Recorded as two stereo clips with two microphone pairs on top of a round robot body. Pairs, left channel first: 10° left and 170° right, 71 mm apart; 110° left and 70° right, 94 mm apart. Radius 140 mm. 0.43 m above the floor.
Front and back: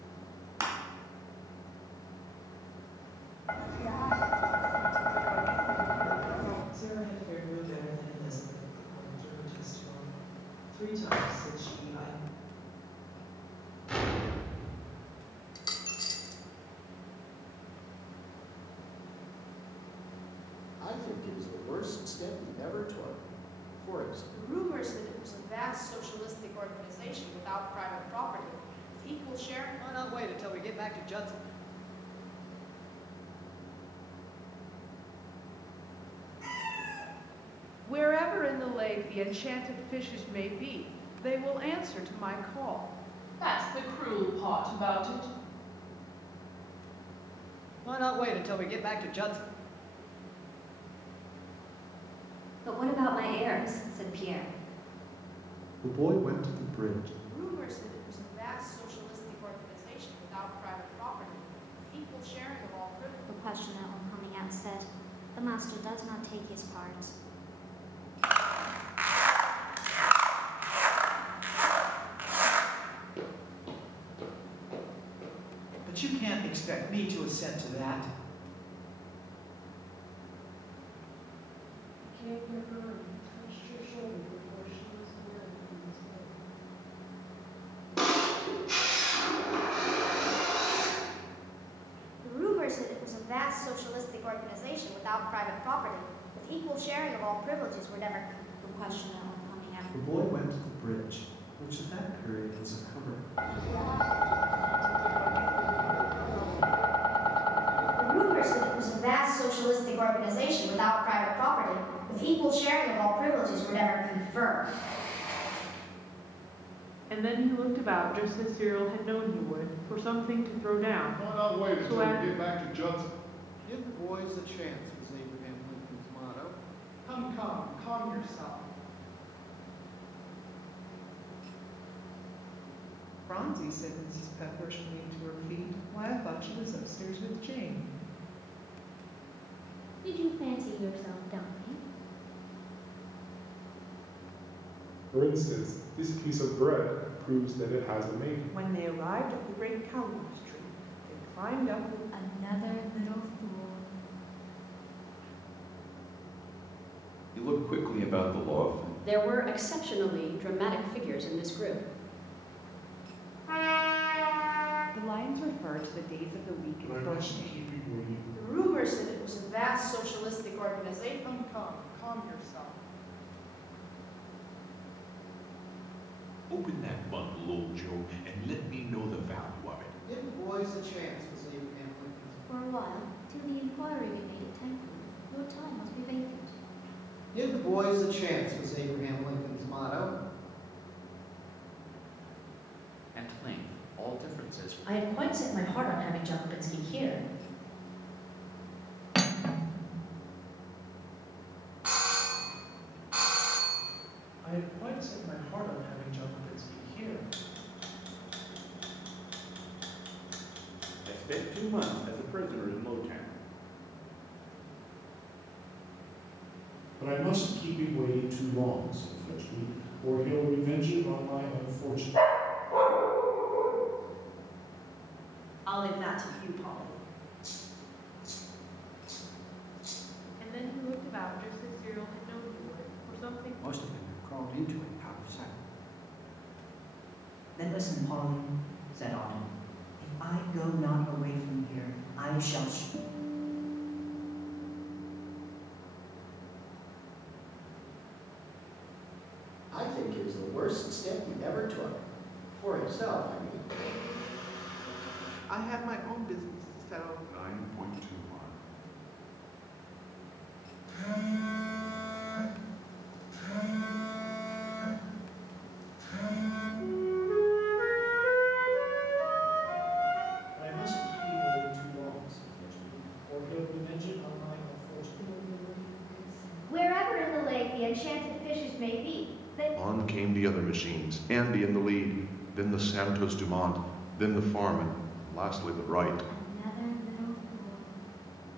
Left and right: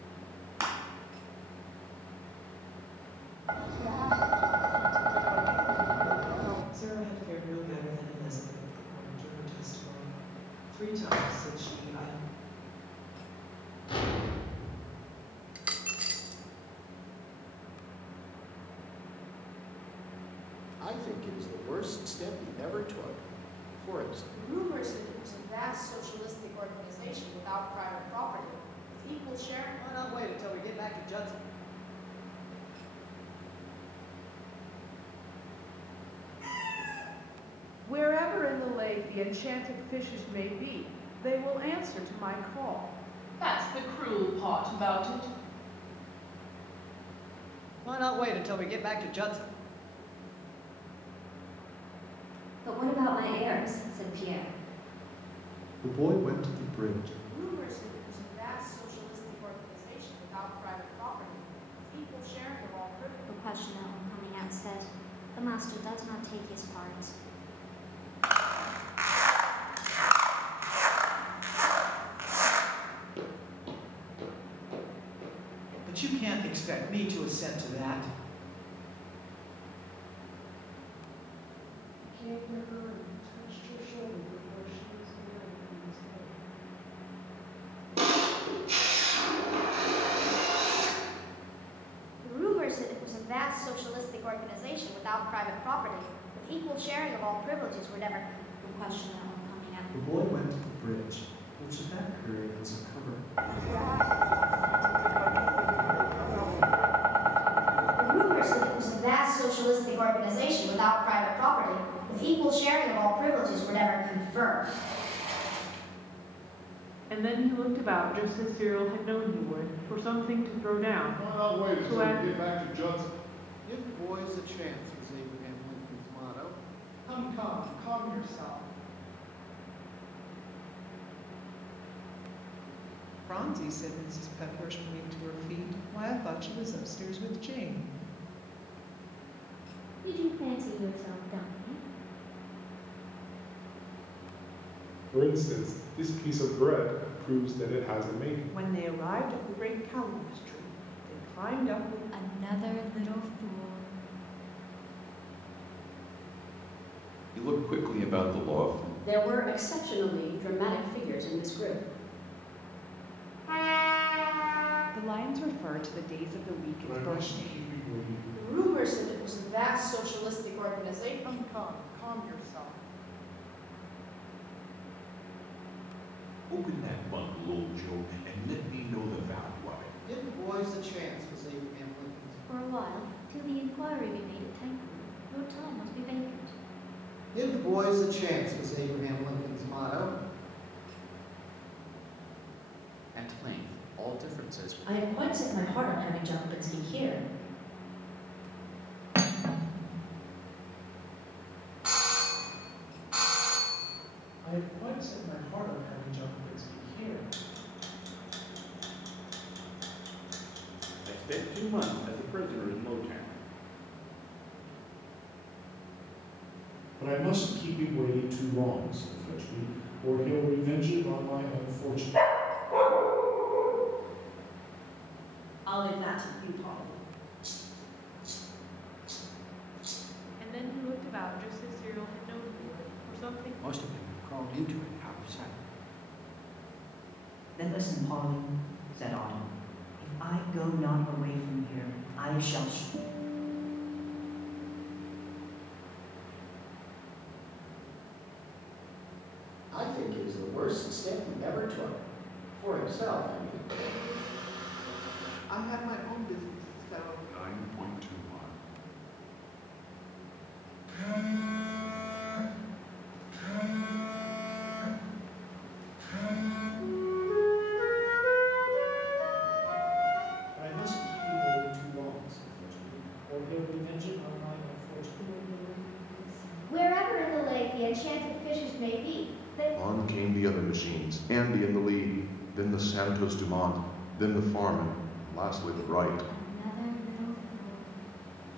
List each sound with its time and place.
0.6 s crushing: 120° right, 1.3 m
3.5 s tapping: 30° right, 0.7 m
6.7 s a woman speaking: 15° left, 2 m
11.1 s a door slam: 40° right, 1.1 m
13.9 s an explosion: 85° left, 1.2 m
15.6 s a dropped coin: 5° left, 0.5 m
20.8 s a man speaking: 15° left, 1.3 m
24.3 s a woman speaking: 80° right, 1.6 m
29.8 s a man speaking: 100° left, 0.9 m
36.4 s a cat meowing: 45° left, 3 m
37.9 s a woman speaking: 90° right, 1.0 m
43.4 s a woman speaking: 35° left, 2.5 m
47.9 s a man speaking: 20° right, 1.0 m
52.6 s a woman speaking: 90° right, 1.7 m
55.8 s a man speaking: 135° right, 0.9 m
57.2 s a woman speaking: 80° right, 1.5 m
63.3 s a woman speaking: 165° left, 0.8 m
68.2 s a zipper: 110° right, 0.7 m
73.2 s footsteps: 95° right, 0.8 m
75.9 s a man speaking: 25° right, 1.5 m
82.0 s a woman speaking: 115° right, 2 m
88.0 s a camera shutter: 80° right, 0.8 m
92.2 s a woman speaking: 125° right, 1.0 m
98.6 s a woman speaking: 120° right, 1.2 m
99.9 s a man speaking: 55° left, 1.7 m
103.4 s tapping: 5° right, 0.5 m
108.0 s a woman speaking: 40° right, 2.5 m
114.6 s a sliding door: 60° right, 0.7 m
117.1 s a woman speaking: 115° right, 1.0 m
121.2 s a man speaking: 80° right, 1.1 m
123.7 s a man speaking: 25° right, 1.1 m
127.1 s a woman speaking: 90° right, 2.5 m
133.3 s a woman speaking: 10° left, 1.3 m
140.0 s a woman speaking: 100° right, 0.9 m
145.1 s a man speaking: 150° right, 0.9 m
148.5 s a woman speaking: 170° right, 1.1 m
152.1 s a woman speaking: 5° left, 1.1 m
157.3 s a man speaking: 10° right, 1.3 m
159.0 s a woman speaking: 85° left, 1.4 m
163.5 s a trumpet: 55° left, 1.6 m
164.9 s a woman speaking: 25° left, 0.9 m
166.8 s a man speaking: 35° left, 2 m
168.3 s a woman speaking: 60° right, 1.7 m
171.2 s a woman speaking: 15° right, 1.1 m
176.5 s a man speaking: 80° right, 1.4 m
180.1 s a man speaking: 15° left, 2.5 m
182.5 s a woman speaking: 10° right, 1.3 m
187.3 s a man speaking: 35° right, 1.8 m
193.2 s a man speaking: 35° right, 1.1 m
194.8 s a woman speaking: 65° right, 1.9 m
199.2 s cutlery clinking: 75° right, 0.6 m
201.8 s a doorbell: 115° right, 1.4 m
204.4 s a woman speaking: 80° left, 2 m
207.3 s ticking: 100° right, 1.1 m
211.1 s a man speaking: 120° right, 1.0 m
217.0 s a man speaking: 120° right, 1.8 m
222.1 s a dog barking: 35° left, 2.5 m
225.7 s a woman speaking: 90° left, 2 m
227.4 s a dropped coin: 40° right, 1.6 m
230.4 s a woman speaking: straight ahead, 1.2 m
233.6 s a man speaking: 10° right, 1.0 m
237.6 s a man speaking: 40° left, 1.9 m
242.9 s a guitar: 85° right, 0.6 m
249.7 s a man speaking: 85° right, 2.5 m
253.7 s a blender: 25° right, 0.9 m
255.5 s a woman speaking: 105° left, 0.9 m
257.3 s a man speaking: 155° right, 1.2 m
260.9 s a phone buzzing: straight ahead, 1.4 m
266.8 s a flute: 65° left, 1.3 m
270.6 s a man speaking: 15° right, 3 m
275.2 s a woman speaking: 10° left, 2.5 m
276.7 s a woman speaking: 65° left, 1.6 m
279.8 s a man speaking: 85° left, 1.0 m
286.3 s a woman speaking: 55° left, 1.7 m